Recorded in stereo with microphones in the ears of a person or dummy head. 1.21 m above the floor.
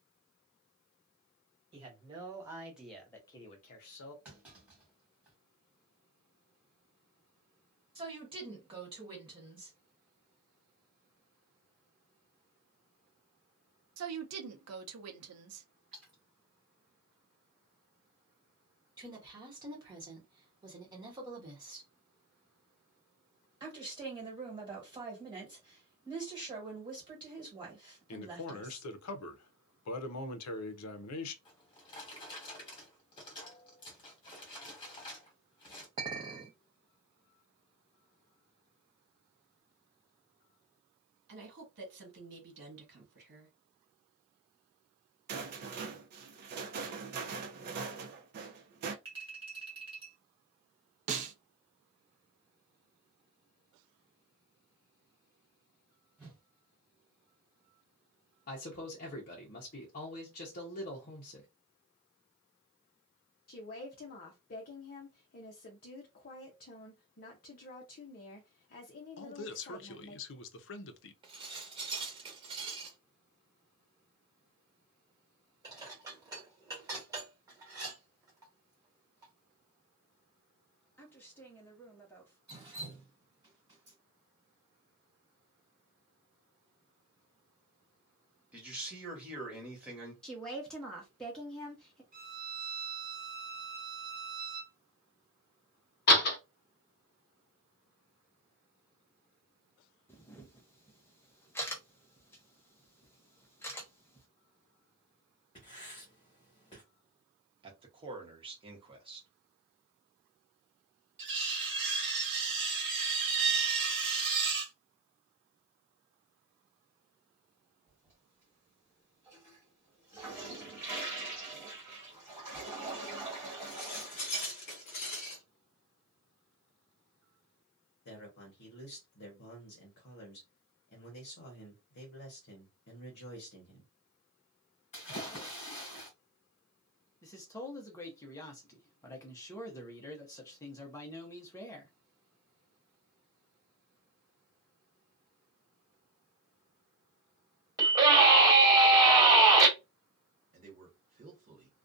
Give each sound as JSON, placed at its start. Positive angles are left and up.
{"t": 1.7, "sound": "a man speaking", "side_deg": -25, "distance_m": 1.4}
{"t": 4.2, "sound": "a clunk", "side_deg": -10, "distance_m": 1.3}
{"t": 8.0, "sound": "a woman speaking", "side_deg": -25, "distance_m": 1.4}
{"t": 14.0, "sound": "a woman speaking", "side_deg": -85, "distance_m": 0.7}
{"t": 15.9, "sound": "a splash", "side_deg": -25, "distance_m": 0.8}
{"t": 19.0, "sound": "a woman speaking", "side_deg": -20, "distance_m": 1.1}
{"t": 23.6, "sound": "a woman speaking", "side_deg": -20, "distance_m": 1.3}
{"t": 28.1, "sound": "a man speaking", "side_deg": 90, "distance_m": 0.5}
{"t": 31.4, "sound": "a drawer", "side_deg": 25, "distance_m": 0.9}
{"t": 36.0, "sound": "a clink", "side_deg": -15, "distance_m": 0.5}
{"t": 41.3, "sound": "a woman speaking", "side_deg": -65, "distance_m": 1.3}
{"t": 45.3, "sound": "a rattle", "side_deg": -50, "distance_m": 0.5}
{"t": 49.0, "sound": "a clink", "side_deg": -25, "distance_m": 1.2}
{"t": 51.1, "sound": "a snare drum", "side_deg": -35, "distance_m": 0.6}
{"t": 56.2, "sound": "a whoosh", "side_deg": -5, "distance_m": 0.9}
{"t": 58.5, "sound": "a man speaking", "side_deg": 45, "distance_m": 0.6}
{"t": 63.5, "sound": "a woman speaking", "side_deg": 45, "distance_m": 0.5}
{"t": 69.2, "sound": "a man speaking", "side_deg": 60, "distance_m": 0.5}
{"t": 71.2, "sound": "dishes clattering", "side_deg": -25, "distance_m": 0.7}
{"t": 75.6, "sound": "dishes clattering", "side_deg": -15, "distance_m": 1.2}
{"t": 81.0, "sound": "a woman speaking", "side_deg": 10, "distance_m": 0.9}
{"t": 82.5, "sound": "dripping", "side_deg": -20, "distance_m": 1.7}
{"t": 88.5, "sound": "a man speaking", "side_deg": -5, "distance_m": 1.1}
{"t": 90.2, "sound": "a woman speaking", "side_deg": 5, "distance_m": 0.5}
{"t": 92.1, "sound": "a violin", "side_deg": -40, "distance_m": 0.6}
{"t": 96.1, "sound": "a door slam", "side_deg": 55, "distance_m": 0.7}
{"t": 100.1, "sound": "a camera shutter", "side_deg": 15, "distance_m": 0.5}
{"t": 105.5, "sound": "writing", "side_deg": 25, "distance_m": 1.1}
{"t": 107.6, "sound": "a man speaking", "side_deg": -25, "distance_m": 0.9}
{"t": 111.2, "sound": "cutlery clinking", "side_deg": -60, "distance_m": 1.1}
{"t": 117.9, "sound": "a toilet flushing", "side_deg": -15, "distance_m": 1.4}
{"t": 123.6, "sound": "dishes clattering", "side_deg": 40, "distance_m": 1.0}
{"t": 128.1, "sound": "a man speaking", "side_deg": 60, "distance_m": 0.8}
{"t": 134.9, "sound": "a splash", "side_deg": 30, "distance_m": 1.5}
{"t": 137.2, "sound": "a man speaking", "side_deg": 20, "distance_m": 0.6}
{"t": 147.8, "sound": "a scream", "side_deg": -20, "distance_m": 1.4}
{"t": 150.5, "sound": "a man speaking", "side_deg": -40, "distance_m": 1.2}